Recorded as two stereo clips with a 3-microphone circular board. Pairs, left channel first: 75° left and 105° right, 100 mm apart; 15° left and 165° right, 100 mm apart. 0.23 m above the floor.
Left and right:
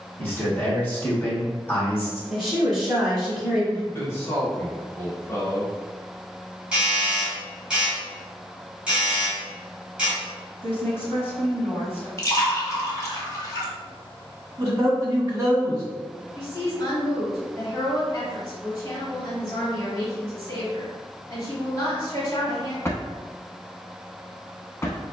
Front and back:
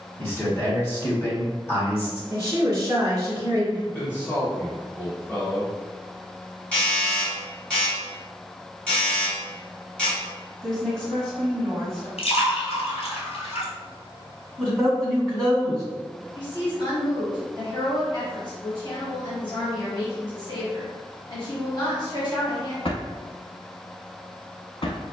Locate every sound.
0.2 s a man speaking: 35° left, 1.2 m
2.3 s a woman speaking: 175° right, 1.2 m
3.7 s a man speaking: 55° left, 1.6 m
6.7 s a doorbell: 45° right, 1.6 m
10.6 s a woman speaking: 95° left, 1.3 m
12.2 s a splash: 15° left, 1.3 m
14.6 s a man speaking: 65° right, 1.6 m
16.4 s a woman speaking: 25° left, 1.4 m
22.9 s a drawer: 15° left, 0.6 m